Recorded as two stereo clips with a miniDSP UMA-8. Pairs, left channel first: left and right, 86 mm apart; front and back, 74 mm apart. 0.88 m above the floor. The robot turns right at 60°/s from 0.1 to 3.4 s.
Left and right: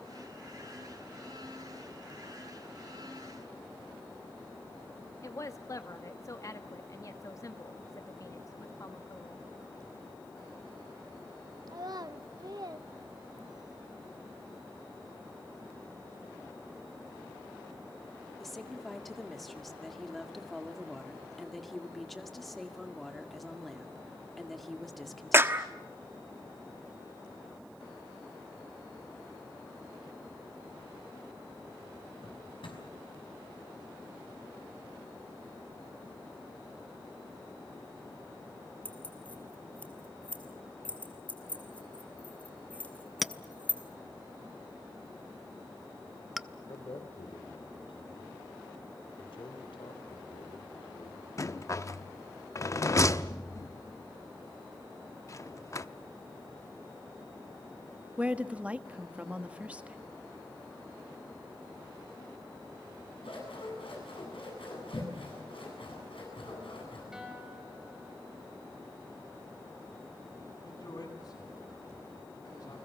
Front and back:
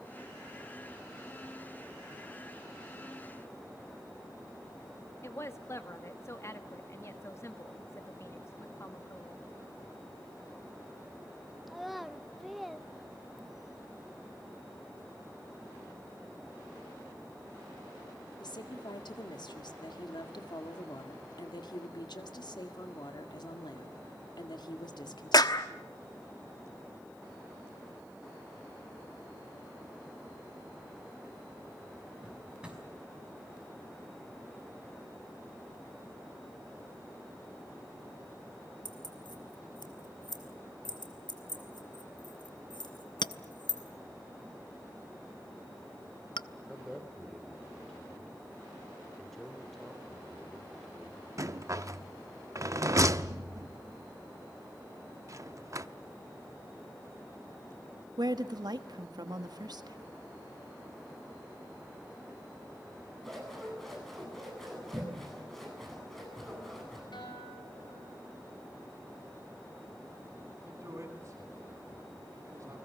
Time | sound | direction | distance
5.2 | a woman speaking | 45° left | 1.7 m
11.7 | a child speaking | 90° right | 0.6 m
18.4 | a woman speaking | straight ahead | 1.9 m
25.3 | a clap | 30° right | 1.2 m
32.2 | a drawer | 105° left | 5 m
38.9 | keys jangling | 15° left | 2.5 m
43.2 | a clink | straight ahead | 0.6 m
46.7 | a man speaking | 90° left | 3 m
51.4 | a rattle | 140° left | 0.6 m
58.2 | a woman speaking | 165° right | 1.4 m
63.2 | scissors | 85° left | 8.5 m
67.1 | a guitar | 5° right | 6 m
70.6 | a man speaking | 130° left | 9 m